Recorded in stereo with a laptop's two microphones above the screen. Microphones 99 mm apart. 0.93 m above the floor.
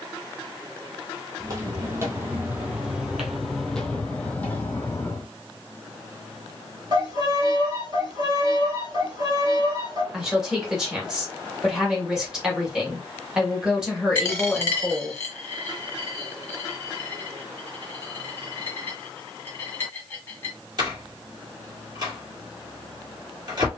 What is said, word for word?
I shall take the chance, but having risked everything, I will go to her able and whole.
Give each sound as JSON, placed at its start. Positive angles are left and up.
{"t": 1.4, "sound": "footsteps", "side_deg": -35, "distance_m": 1.2}
{"t": 6.9, "sound": "a violin", "side_deg": -40, "distance_m": 1.1}
{"t": 10.1, "sound": "a woman speaking", "side_deg": -5, "distance_m": 1.4}
{"t": 14.2, "sound": "a dropped coin", "side_deg": 20, "distance_m": 0.9}
{"t": 20.8, "sound": "a door slam", "side_deg": -40, "distance_m": 1.4}